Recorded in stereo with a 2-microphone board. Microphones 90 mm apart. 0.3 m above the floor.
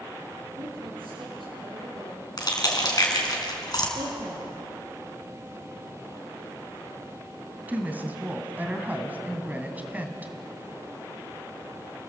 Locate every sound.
0.6 s a woman speaking: 60° right (ahead or behind), 8.5 m
2.4 s crushing: 45° left (ahead or behind), 4 m
4.0 s a woman speaking: 55° right (ahead or behind), 3 m
7.7 s a woman speaking: 20° right (ahead or behind), 2.5 m